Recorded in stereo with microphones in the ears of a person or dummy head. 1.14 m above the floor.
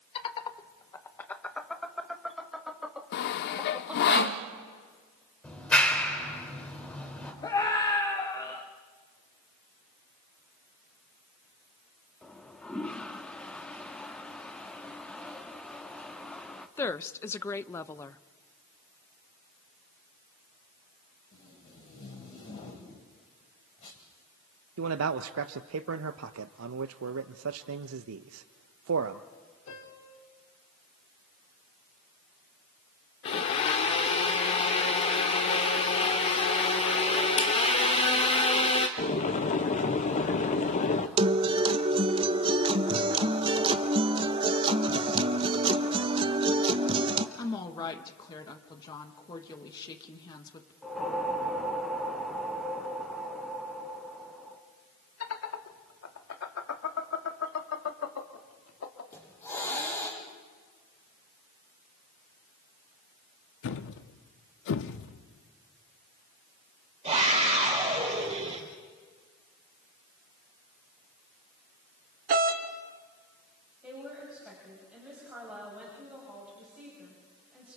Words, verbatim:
Thirst is a great leveler. He went about with scraps of paper in her pocket, on which were written such things as these. Foro. I'm all right, declared Uncle John, cordially shaking hands with... They were expected, and Miss Carlyle went through the hall to receive them.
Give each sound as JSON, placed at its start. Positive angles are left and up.
{"t": 0.1, "sound": "laughter", "side_deg": 25, "distance_m": 1.1}
{"t": 3.1, "sound": "sawing", "side_deg": 55, "distance_m": 0.9}
{"t": 5.4, "sound": "a clap", "side_deg": 5, "distance_m": 4.0}
{"t": 7.4, "sound": "a scream", "side_deg": 25, "distance_m": 3.0}
{"t": 12.2, "sound": "a toilet flushing", "side_deg": 10, "distance_m": 1.1}
{"t": 16.8, "sound": "a woman speaking", "side_deg": 10, "distance_m": 0.6}
{"t": 21.3, "sound": "tape being pulled", "side_deg": 45, "distance_m": 3.5}
{"t": 24.8, "sound": "a man speaking", "side_deg": -80, "distance_m": 0.6}
{"t": 29.7, "sound": "a piano", "side_deg": 75, "distance_m": 3.5}
{"t": 33.2, "sound": "a blender", "side_deg": 35, "distance_m": 1.1}
{"t": 39.0, "sound": "boiling", "side_deg": 40, "distance_m": 1.0}
{"t": 41.2, "sound": "a guitar", "side_deg": -30, "distance_m": 0.9}
{"t": 47.4, "sound": "a woman speaking", "side_deg": 15, "distance_m": 1.4}
{"t": 50.8, "sound": "a whoosh", "side_deg": 0, "distance_m": 2.5}
{"t": 55.2, "sound": "laughter", "side_deg": 85, "distance_m": 2.0}
{"t": 59.1, "sound": "a hiss", "side_deg": 10, "distance_m": 7.5}
{"t": 63.6, "sound": "a thud", "side_deg": 65, "distance_m": 0.9}
{"t": 67.0, "sound": "a scream", "side_deg": -35, "distance_m": 5.0}
{"t": 72.3, "sound": "a doorbell", "side_deg": -45, "distance_m": 1.3}
{"t": 73.8, "sound": "a woman speaking", "side_deg": -10, "distance_m": 6.5}